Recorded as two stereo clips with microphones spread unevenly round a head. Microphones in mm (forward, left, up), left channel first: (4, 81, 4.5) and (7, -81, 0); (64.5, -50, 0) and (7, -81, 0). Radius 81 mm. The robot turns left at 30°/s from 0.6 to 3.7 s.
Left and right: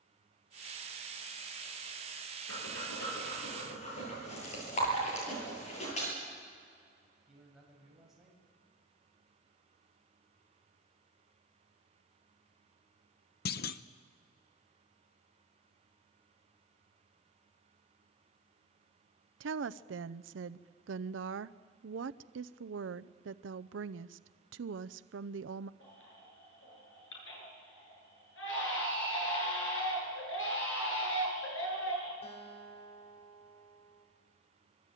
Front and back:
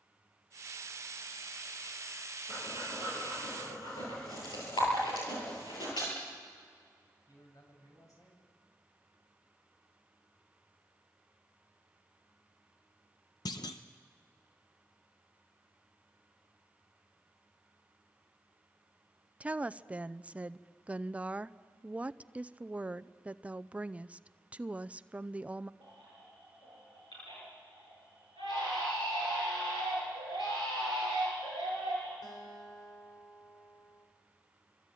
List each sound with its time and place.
2.5 s breathing: 75° left, 9.5 m; by 6.1 s 40° left, 9.5 m
7.3 s a man speaking: straight ahead, 7.5 m
13.4 s a clunk: 65° left, 0.8 m
19.4 s a woman speaking: 80° right, 0.6 m
25.8 s a baby crying: 85° left, 9 m
32.2 s a guitar: 35° left, 3.5 m